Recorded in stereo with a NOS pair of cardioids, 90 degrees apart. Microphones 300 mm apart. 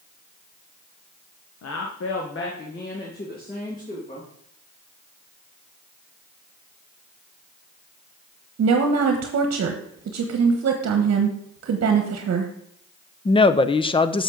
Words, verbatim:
I fell back again into the same stupor. No amount of torture that you could inflict on him could benefit her. Nobody shall deceive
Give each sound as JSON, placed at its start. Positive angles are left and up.
{"t": 1.6, "sound": "a woman speaking", "azimuth_deg": 60, "distance_m": 1.2}
{"t": 8.6, "sound": "a woman speaking", "azimuth_deg": -50, "distance_m": 1.2}
{"t": 13.2, "sound": "a woman speaking", "azimuth_deg": 20, "distance_m": 0.6}